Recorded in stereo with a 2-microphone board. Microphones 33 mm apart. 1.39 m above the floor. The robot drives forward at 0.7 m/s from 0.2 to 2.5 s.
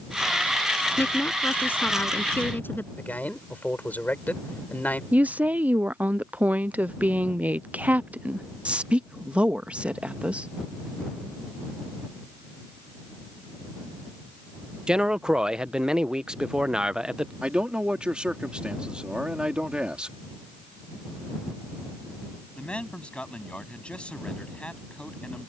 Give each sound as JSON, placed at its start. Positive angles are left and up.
{"t": 1.0, "sound": "a woman speaking", "side_deg": 70}
{"t": 3.0, "sound": "a man speaking", "side_deg": 55}
{"t": 5.1, "sound": "a woman speaking", "side_deg": -50}
{"t": 8.7, "sound": "a woman speaking", "side_deg": -35}
{"t": 14.9, "sound": "a man speaking", "side_deg": -25}
{"t": 17.4, "sound": "a man speaking", "side_deg": -30}
{"t": 22.6, "sound": "a man speaking", "side_deg": 35}